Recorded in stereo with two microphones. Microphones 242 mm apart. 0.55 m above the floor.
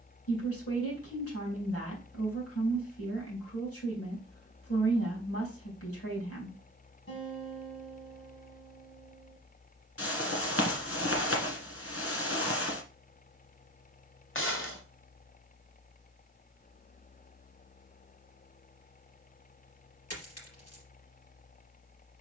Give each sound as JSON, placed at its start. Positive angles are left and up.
{"t": 0.3, "sound": "a woman speaking", "side_deg": 70, "distance_m": 3.5}
{"t": 7.1, "sound": "a guitar", "side_deg": 60, "distance_m": 3.5}
{"t": 10.0, "sound": "a whoosh", "side_deg": 65, "distance_m": 1.5}
{"t": 14.3, "sound": "a gunshot", "side_deg": 55, "distance_m": 1.6}
{"t": 20.1, "sound": "a dropped coin", "side_deg": 80, "distance_m": 3.5}